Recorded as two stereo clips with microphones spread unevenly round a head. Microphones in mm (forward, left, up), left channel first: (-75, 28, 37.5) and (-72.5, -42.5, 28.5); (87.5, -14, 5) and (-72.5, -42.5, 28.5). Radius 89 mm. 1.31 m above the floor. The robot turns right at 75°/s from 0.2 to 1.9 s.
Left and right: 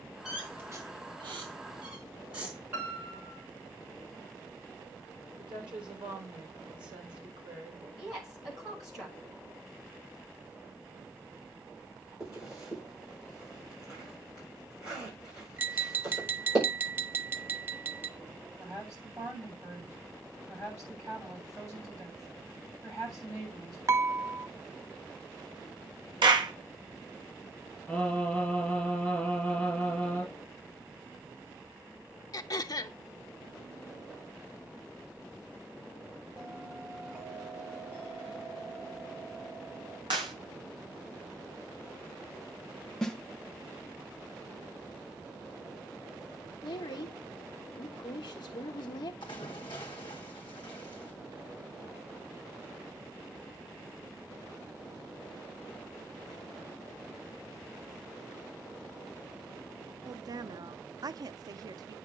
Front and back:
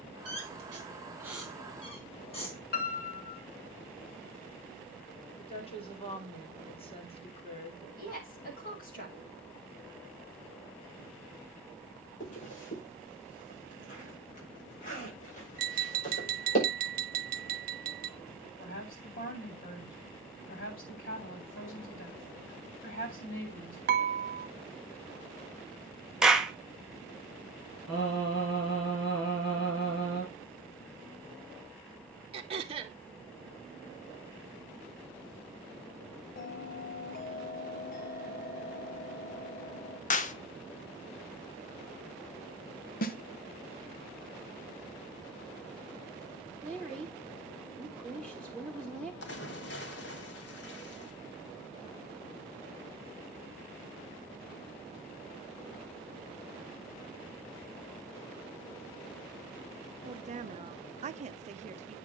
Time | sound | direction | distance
0.2 | a squeak | 170° right | 4.5 m
2.7 | a piano | 10° right | 1.4 m
5.4 | a woman speaking | 45° right | 3.5 m
8.0 | a woman speaking | 25° right | 7.5 m
12.2 | a zipper | 30° right | 6 m
15.6 | tapping | 150° right | 1.0 m
18.6 | a woman speaking | 20° right | 8 m
23.9 | dishes clattering | 135° right | 1.2 m
26.2 | a clap | 80° right | 1.2 m
27.9 | singing | 5° left | 5 m
32.3 | throat clearing | 130° left | 0.8 m
36.4 | a bell | 10° right | 0.9 m
40.1 | a clap | 35° right | 0.8 m
43.0 | a snare drum | 5° left | 0.7 m
46.6 | a woman speaking | 100° left | 1.0 m
49.2 | a splash | 40° left | 1.2 m
60.0 | a woman speaking | 120° right | 0.7 m